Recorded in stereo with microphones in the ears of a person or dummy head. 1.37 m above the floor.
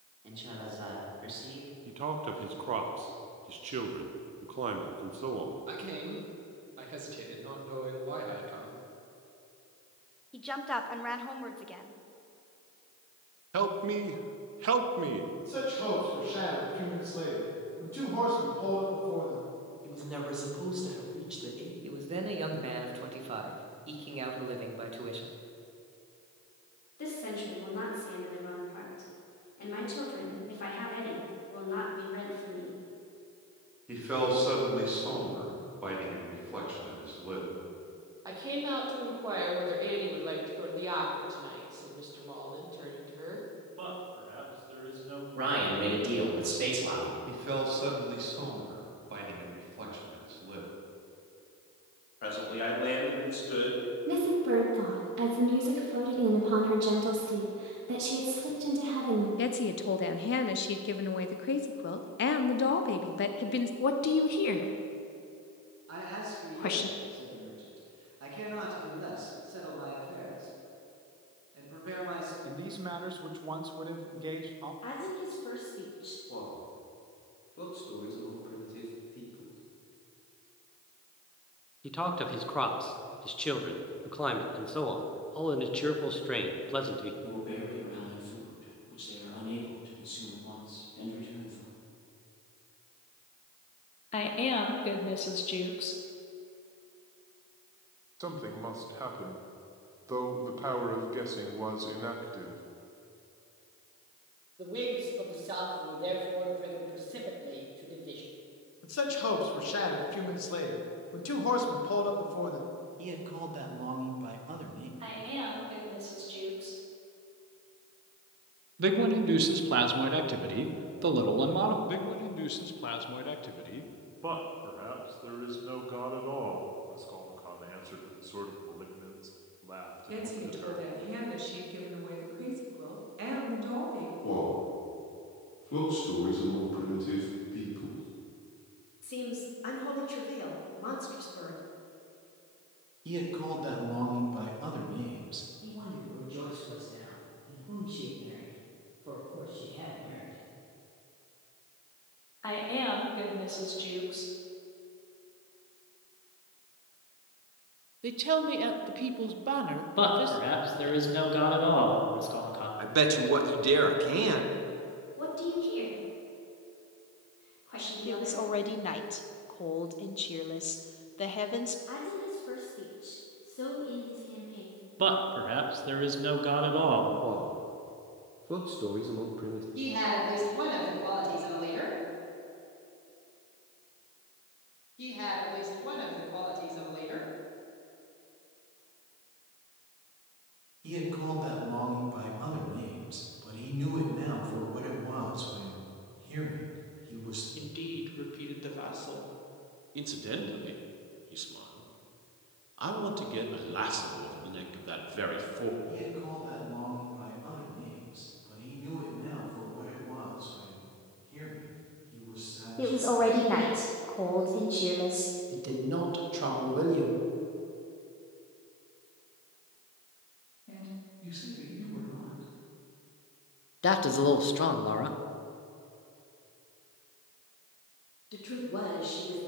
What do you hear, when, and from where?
0.2 s a man speaking: 30° right (ahead or behind), 1.8 m
1.9 s a man speaking: 35° right (ahead or behind), 0.5 m
5.7 s a man speaking: 40° right (ahead or behind), 1.5 m
10.3 s a woman speaking: 5° left (ahead or behind), 0.6 m
13.5 s a man speaking: 70° right (ahead or behind), 0.6 m
15.4 s a man speaking: 15° left (ahead or behind), 3 m
19.8 s a woman speaking: 5° right (ahead or behind), 2 m
21.8 s a man speaking: 35° right (ahead or behind), 0.9 m
27.0 s a woman speaking: 55° left (ahead or behind), 2.5 m
33.9 s a man speaking: 10° right (ahead or behind), 2 m
38.2 s a woman speaking: 20° right (ahead or behind), 1.8 m
43.8 s a man speaking: 40° right (ahead or behind), 2.5 m
45.4 s a man speaking: 50° right (ahead or behind), 2 m
47.3 s a man speaking: 55° right (ahead or behind), 1.9 m
52.2 s a man speaking: 50° left (ahead or behind), 2 m
54.1 s a woman speaking: 60° right (ahead or behind), 1.3 m
59.4 s a woman speaking: 60° left (ahead or behind), 0.5 m
63.8 s a woman speaking: 50° left (ahead or behind), 0.6 m
65.9 s a man speaking: 70° right (ahead or behind), 1.4 m
72.4 s a man speaking: 25° right (ahead or behind), 0.8 m
74.8 s a woman speaking: 30° left (ahead or behind), 0.9 m
76.3 s a man speaking: 55° left (ahead or behind), 2.5 m
81.8 s a man speaking: 5° left (ahead or behind), 0.7 m
87.2 s a man speaking: 70° left (ahead or behind), 2.5 m
94.1 s a woman speaking: 30° left (ahead or behind), 0.7 m
98.2 s a man speaking: 15° right (ahead or behind), 0.9 m
104.6 s a man speaking: 25° right (ahead or behind), 1.5 m
108.8 s a man speaking: 80° left, 1.3 m
113.0 s a man speaking: 40° right (ahead or behind), 0.8 m
115.0 s a woman speaking: 30° right (ahead or behind), 2.5 m
118.8 s a man speaking: 55° right (ahead or behind), 0.6 m
121.9 s a man speaking: 55° left (ahead or behind), 0.8 m
124.2 s a man speaking: 15° right (ahead or behind), 0.9 m
130.1 s a woman speaking: 60° right (ahead or behind), 1.9 m
134.2 s a man speaking: 85° left, 2.5 m
139.0 s a woman speaking: 55° left (ahead or behind), 1.8 m
143.1 s a man speaking: 25° right (ahead or behind), 1.4 m
145.6 s a man speaking: 25° right (ahead or behind), 1.8 m
152.4 s a woman speaking: 20° left (ahead or behind), 1.8 m
158.0 s a woman speaking: 45° right (ahead or behind), 0.6 m
160.0 s a man speaking: 50° left (ahead or behind), 1.2 m
162.8 s a man speaking: 85° right, 1.0 m
165.2 s a woman speaking: 65° left (ahead or behind), 2.5 m
168.1 s a woman speaking: 40° left (ahead or behind), 0.6 m
171.9 s a woman speaking: 75° left (ahead or behind), 0.9 m
175.0 s a man speaking: 40° right (ahead or behind), 0.6 m
177.2 s a man speaking: 15° right (ahead or behind), 0.7 m
179.8 s a woman speaking: 55° right (ahead or behind), 2 m
185.0 s a woman speaking: 60° left (ahead or behind), 2 m
190.8 s a man speaking: 65° right (ahead or behind), 2.5 m
197.5 s a woman speaking: 45° left (ahead or behind), 1.5 m
199.9 s a man speaking: 65° right (ahead or behind), 0.9 m
205.9 s a man speaking: 5° right (ahead or behind), 3 m
212.8 s a woman speaking: 15° left (ahead or behind), 0.8 m
215.5 s a woman speaking: 65° right (ahead or behind), 1.8 m
220.7 s a woman speaking: 50° left (ahead or behind), 2 m
223.8 s a man speaking: 55° left (ahead or behind), 0.6 m
228.3 s a woman speaking: 75° left (ahead or behind), 1.6 m